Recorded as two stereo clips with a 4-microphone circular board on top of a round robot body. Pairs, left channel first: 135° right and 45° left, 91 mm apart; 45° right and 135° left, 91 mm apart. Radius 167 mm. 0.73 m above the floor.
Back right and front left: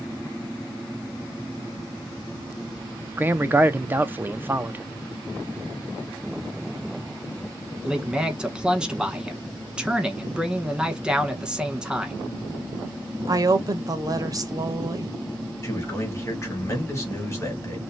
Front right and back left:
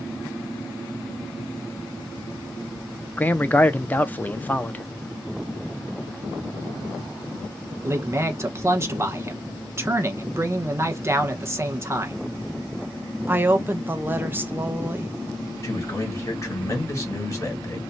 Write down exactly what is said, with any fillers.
Graham regarded him doubtfully and followed. Lig Magda plunged by him, turning and bringing the knife down at the same time. I opened the letter slowly. She was going to hear tremendous news that day.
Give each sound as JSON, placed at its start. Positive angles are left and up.
{"t": 3.2, "sound": "a man speaking", "azimuth_deg": 5, "distance_m": 0.6}
{"t": 7.8, "sound": "a man speaking", "azimuth_deg": 115, "distance_m": 1.1}
{"t": 13.3, "sound": "a woman speaking", "azimuth_deg": 75, "distance_m": 0.8}
{"t": 15.6, "sound": "a man speaking", "azimuth_deg": -90, "distance_m": 1.7}